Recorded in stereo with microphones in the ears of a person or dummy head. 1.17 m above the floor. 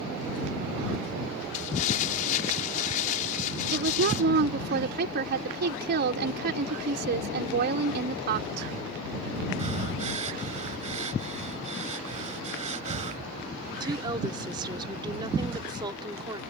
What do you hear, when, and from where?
1.5 s crumpling: 45° left (ahead or behind)
3.7 s a woman speaking: 60° right (ahead or behind)
9.6 s breathing: 40° right (ahead or behind)
13.7 s a woman speaking: 20° right (ahead or behind)